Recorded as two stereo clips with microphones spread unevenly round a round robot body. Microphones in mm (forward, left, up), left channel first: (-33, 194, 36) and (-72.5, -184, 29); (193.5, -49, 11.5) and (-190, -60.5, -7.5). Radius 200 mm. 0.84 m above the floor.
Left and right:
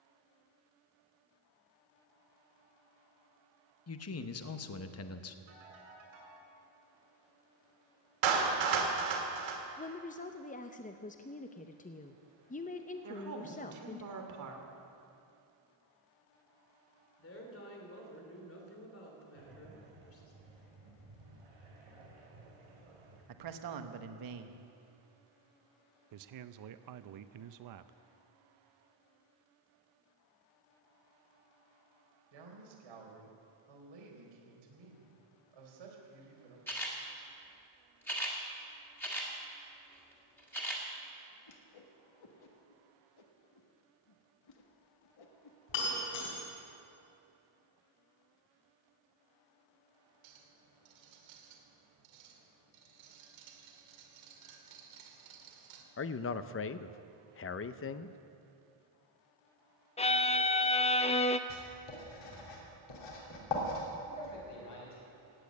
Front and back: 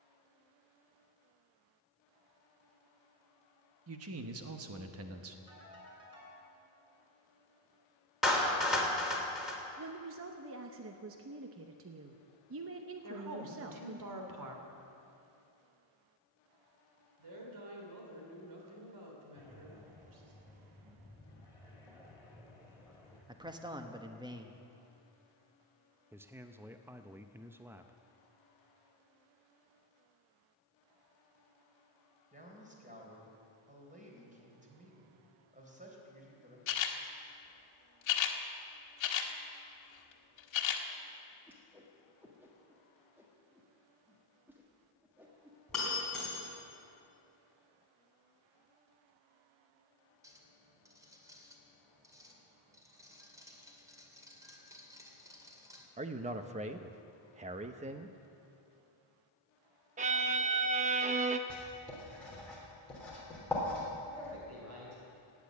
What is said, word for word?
Eugene is also in attendance. When the result of the accident was communicated to you, you made inquiry yourself too far apart. Their dying mother knew nothing about the matter. I pressed on, but in vain. His hands lay idly in his lap. Down this gallery, a lady came to meet me, of such beauty that a Are you not afraid, hairy thing? Perfectly right.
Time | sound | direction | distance
3.9 | a man speaking | 130° left | 0.9 m
5.5 | a ringtone | 100° right | 7.5 m
8.2 | a clap | 90° right | 3 m
9.8 | a woman speaking | 145° left | 0.7 m
13.0 | a woman speaking | 140° right | 2.5 m
17.2 | a woman speaking | 140° left | 3 m
19.4 | breathing | 95° right | 5.5 m
23.3 | a man speaking | 105° right | 1.2 m
26.1 | a man speaking | 100° right | 0.5 m
32.3 | a man speaking | 105° right | 4 m
36.7 | a camera shutter | straight ahead | 1.6 m
41.5 | a whoosh | 100° left | 1.5 m
45.7 | breaking glass | 90° left | 4 m
50.2 | a clink | 95° right | 2.5 m
56.0 | a man speaking | 120° left | 0.6 m
60.0 | a violin | 140° left | 0.5 m
61.5 | writing | 90° left | 3 m
64.1 | a man speaking | 125° left | 5 m